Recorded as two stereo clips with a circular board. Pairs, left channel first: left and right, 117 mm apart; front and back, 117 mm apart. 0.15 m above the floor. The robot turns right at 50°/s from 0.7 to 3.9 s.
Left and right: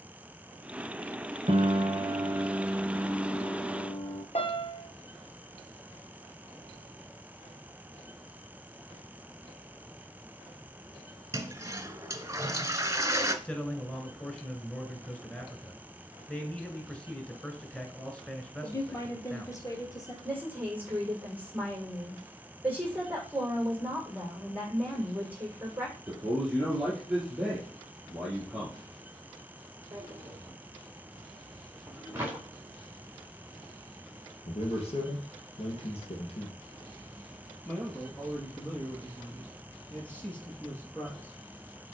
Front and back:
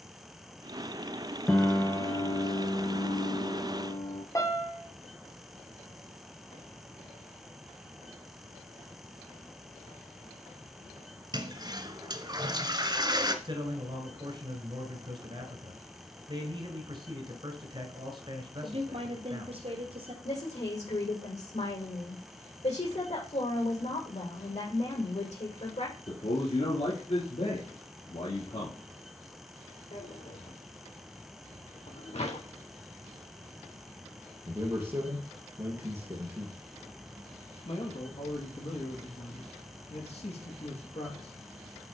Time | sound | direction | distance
1.5 | a piano | 80° right | 0.7 m
4.3 | a piano | 60° left | 1.9 m
11.3 | a toilet flushing | 145° right | 1.1 m
13.4 | a man speaking | 170° left | 2 m
18.6 | a woman speaking | 150° left | 3 m
20.2 | a woman speaking | 15° right | 6 m
26.1 | a man speaking | 5° right | 3.5 m
29.9 | a drawer | 15° right | 4.5 m
34.5 | a man speaking | 110° left | 3 m
37.6 | a man speaking | 15° left | 4 m